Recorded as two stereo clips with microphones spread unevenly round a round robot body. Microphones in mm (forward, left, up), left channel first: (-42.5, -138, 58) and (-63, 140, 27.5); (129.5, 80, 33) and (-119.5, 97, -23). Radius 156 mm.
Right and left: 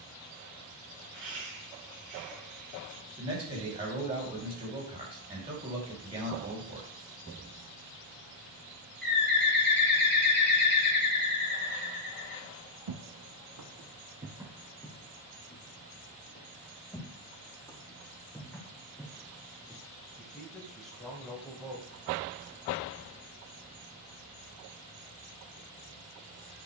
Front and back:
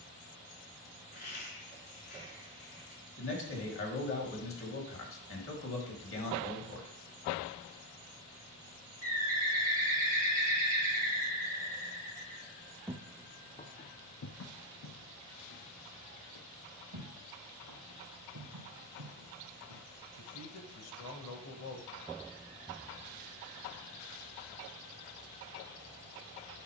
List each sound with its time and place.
1.1 s laughter: 45° left, 5 m
3.2 s a man speaking: 30° left, 2.5 m
9.0 s a bird: 125° right, 1.8 m
12.9 s footsteps: 95° left, 1.1 m; by 16.4 s 20° right, 2.5 m
16.9 s footsteps: 160° right, 3 m; by 19.9 s 175° left, 1.5 m
20.2 s a man speaking: 10° left, 1.3 m